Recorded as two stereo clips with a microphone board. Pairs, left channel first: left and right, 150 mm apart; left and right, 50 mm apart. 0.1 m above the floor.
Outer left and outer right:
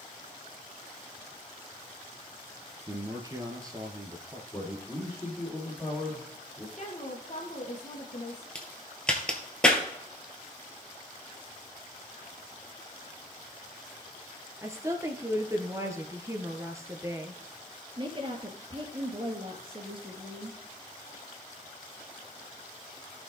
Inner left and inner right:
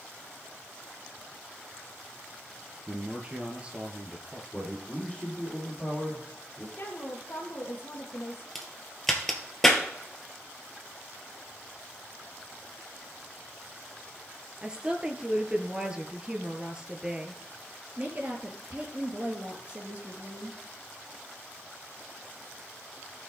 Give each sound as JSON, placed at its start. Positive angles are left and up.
{"t": 2.9, "sound": "a man speaking", "side_deg": -25, "distance_m": 1.8}
{"t": 4.5, "sound": "a man speaking", "side_deg": 5, "distance_m": 4.0}
{"t": 6.8, "sound": "a woman speaking", "side_deg": 50, "distance_m": 1.9}
{"t": 8.6, "sound": "a crack", "side_deg": 5, "distance_m": 1.7}
{"t": 14.6, "sound": "a woman speaking", "side_deg": -20, "distance_m": 1.6}
{"t": 18.0, "sound": "a woman speaking", "side_deg": -35, "distance_m": 2.0}